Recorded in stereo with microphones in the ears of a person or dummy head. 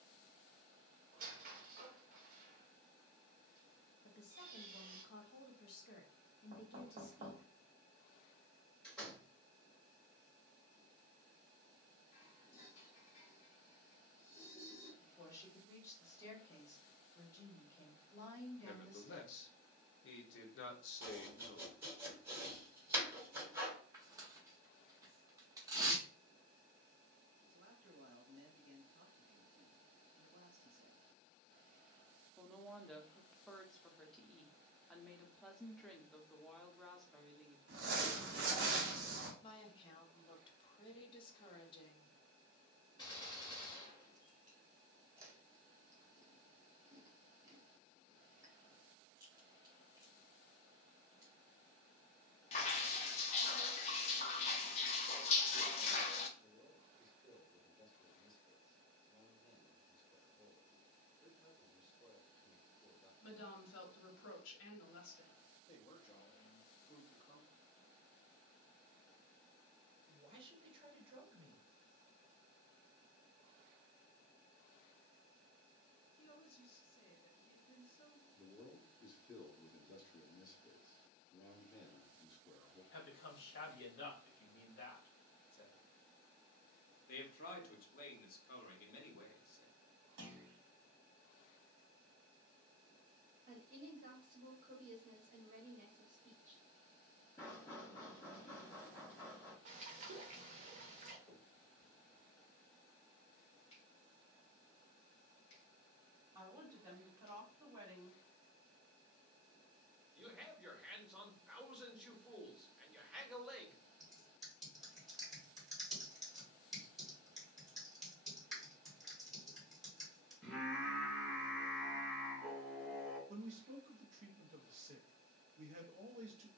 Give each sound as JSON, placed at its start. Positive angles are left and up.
{"t": 1.1, "sound": "a squeak", "side_deg": -50, "distance_m": 0.9}
{"t": 4.0, "sound": "a woman speaking", "side_deg": 65, "distance_m": 0.8}
{"t": 6.5, "sound": "knocking", "side_deg": -30, "distance_m": 0.8}
{"t": 8.8, "sound": "a door slam", "side_deg": 5, "distance_m": 1.5}
{"t": 12.1, "sound": "dishes clattering", "side_deg": 45, "distance_m": 1.4}
{"t": 15.0, "sound": "a woman speaking", "side_deg": 20, "distance_m": 1.2}
{"t": 18.6, "sound": "a man speaking", "side_deg": 75, "distance_m": 0.7}
{"t": 21.0, "sound": "chopping", "side_deg": -15, "distance_m": 1.0}
{"t": 23.9, "sound": "tearing paper", "side_deg": -20, "distance_m": 0.6}
{"t": 27.5, "sound": "a man speaking", "side_deg": -70, "distance_m": 0.8}
{"t": 32.4, "sound": "a woman speaking", "side_deg": 5, "distance_m": 0.5}
{"t": 37.7, "sound": "crumpling", "side_deg": -70, "distance_m": 0.8}
{"t": 39.4, "sound": "a woman speaking", "side_deg": 30, "distance_m": 0.7}
{"t": 43.0, "sound": "a gunshot", "side_deg": 25, "distance_m": 0.7}
{"t": 45.1, "sound": "chewing", "side_deg": -15, "distance_m": 0.8}
{"t": 49.2, "sound": "a crack", "side_deg": -15, "distance_m": 0.8}
{"t": 52.5, "sound": "dripping", "side_deg": 40, "distance_m": 0.6}
{"t": 56.4, "sound": "a man speaking", "side_deg": 0, "distance_m": 1.3}
{"t": 63.2, "sound": "a woman speaking", "side_deg": 75, "distance_m": 1.0}
{"t": 65.7, "sound": "a man speaking", "side_deg": 15, "distance_m": 0.9}
{"t": 70.1, "sound": "a man speaking", "side_deg": -30, "distance_m": 1.0}
{"t": 76.2, "sound": "a woman speaking", "side_deg": 35, "distance_m": 0.9}
{"t": 78.3, "sound": "a man speaking", "side_deg": 20, "distance_m": 1.3}
{"t": 82.9, "sound": "a man speaking", "side_deg": 60, "distance_m": 1.2}
{"t": 87.1, "sound": "a man speaking", "side_deg": 55, "distance_m": 1.0}
{"t": 90.2, "sound": "a clunk", "side_deg": -65, "distance_m": 1.0}
{"t": 93.5, "sound": "a woman speaking", "side_deg": -40, "distance_m": 0.8}
{"t": 97.4, "sound": "knocking", "side_deg": 15, "distance_m": 1.1}
{"t": 99.7, "sound": "a bird", "side_deg": -40, "distance_m": 0.7}
{"t": 101.3, "sound": "a finger snap", "side_deg": 40, "distance_m": 1.3}
{"t": 106.3, "sound": "a woman speaking", "side_deg": -15, "distance_m": 0.8}
{"t": 110.1, "sound": "a man speaking", "side_deg": -5, "distance_m": 0.8}
{"t": 114.0, "sound": "typing on a keyboard", "side_deg": 0, "distance_m": 1.3}
{"t": 120.4, "sound": "singing", "side_deg": 0, "distance_m": 1.5}
{"t": 123.3, "sound": "a man speaking", "side_deg": -40, "distance_m": 0.6}